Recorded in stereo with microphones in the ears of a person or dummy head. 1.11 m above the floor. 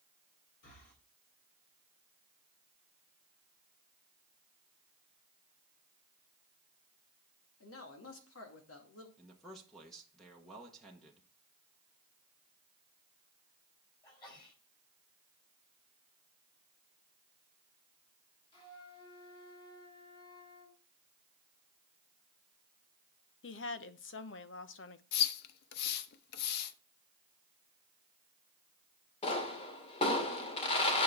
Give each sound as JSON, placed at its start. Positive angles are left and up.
{"t": 0.6, "sound": "breathing", "side_deg": 55, "distance_m": 3.0}
{"t": 7.6, "sound": "a man speaking", "side_deg": 75, "distance_m": 2.0}
{"t": 9.2, "sound": "a man speaking", "side_deg": 0, "distance_m": 1.0}
{"t": 14.0, "sound": "a sneeze", "side_deg": 25, "distance_m": 7.0}
{"t": 18.5, "sound": "a flute", "side_deg": 30, "distance_m": 3.0}
{"t": 23.4, "sound": "a woman speaking", "side_deg": 60, "distance_m": 0.7}
{"t": 25.1, "sound": "a splash", "side_deg": 60, "distance_m": 0.7}
{"t": 29.2, "sound": "a pop", "side_deg": 35, "distance_m": 1.6}